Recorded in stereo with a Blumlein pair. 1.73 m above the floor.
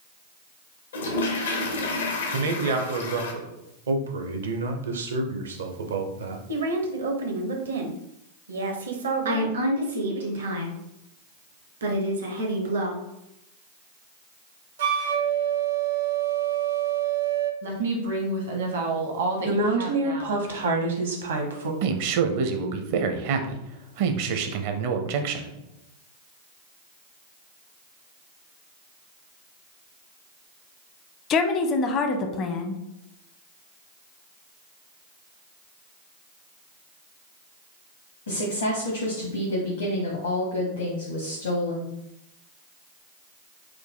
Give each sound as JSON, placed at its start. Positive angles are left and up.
{"t": 0.9, "sound": "a toilet flushing", "azimuth_deg": 65, "distance_m": 0.7}
{"t": 2.3, "sound": "a man speaking", "azimuth_deg": -65, "distance_m": 0.8}
{"t": 3.9, "sound": "a man speaking", "azimuth_deg": -70, "distance_m": 0.8}
{"t": 6.5, "sound": "a woman speaking", "azimuth_deg": -70, "distance_m": 0.9}
{"t": 9.2, "sound": "a woman speaking", "azimuth_deg": -70, "distance_m": 1.5}
{"t": 14.8, "sound": "a flute", "azimuth_deg": -60, "distance_m": 0.7}
{"t": 17.6, "sound": "a woman speaking", "azimuth_deg": -65, "distance_m": 1.1}
{"t": 19.4, "sound": "a woman speaking", "azimuth_deg": -65, "distance_m": 1.1}
{"t": 21.8, "sound": "a man speaking", "azimuth_deg": -50, "distance_m": 0.7}
{"t": 31.3, "sound": "a woman speaking", "azimuth_deg": 30, "distance_m": 0.7}
{"t": 38.3, "sound": "a woman speaking", "azimuth_deg": 70, "distance_m": 1.0}